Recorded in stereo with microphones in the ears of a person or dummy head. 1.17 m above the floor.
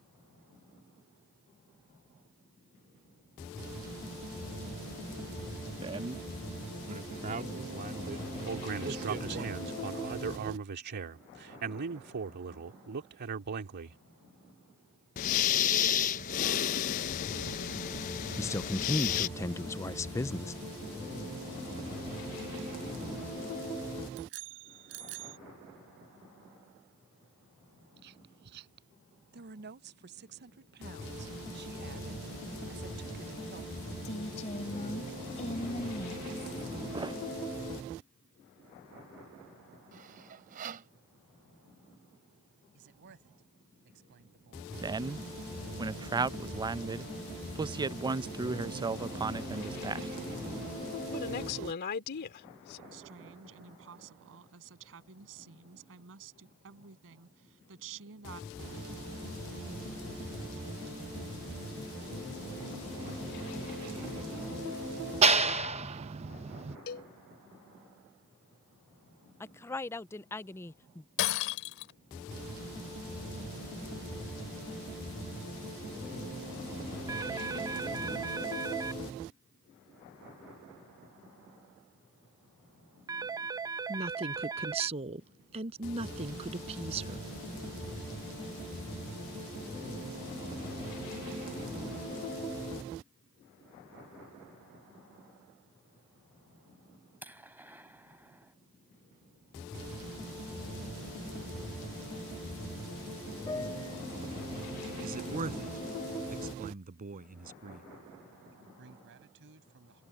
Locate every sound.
5.8 s a man speaking: 35° right (ahead or behind); by 9.4 s 55° right (ahead or behind)
8.4 s a man speaking: 50° right (ahead or behind)
15.2 s breathing: 40° left (ahead or behind)
18.4 s a man speaking: 15° left (ahead or behind)
24.2 s a bicycle bell: 65° right (ahead or behind)
28.0 s whispering: 60° right (ahead or behind)
29.3 s a woman speaking: 50° right (ahead or behind)
34.0 s a woman speaking: 35° left (ahead or behind)
36.9 s a thud: 25° right (ahead or behind)
39.9 s sawing: 45° right (ahead or behind)
42.7 s a man speaking: 55° right (ahead or behind)
44.8 s a man speaking: 20° right (ahead or behind)
51.1 s a woman speaking: 55° left (ahead or behind)
52.9 s a woman speaking: 75° right (ahead or behind)
65.2 s a clap: 35° right (ahead or behind)
66.9 s a cowbell: 50° left (ahead or behind)
69.4 s a woman speaking: 15° left (ahead or behind)
71.2 s breaking glass: 60° left (ahead or behind)
77.1 s a phone ringing: 15° right (ahead or behind)
83.9 s a woman speaking: 35° right (ahead or behind)
97.2 s a gunshot: 10° right (ahead or behind)
103.5 s a piano: 20° left (ahead or behind)
105.0 s a man speaking: 40° right (ahead or behind)
108.5 s a man speaking: 70° right (ahead or behind)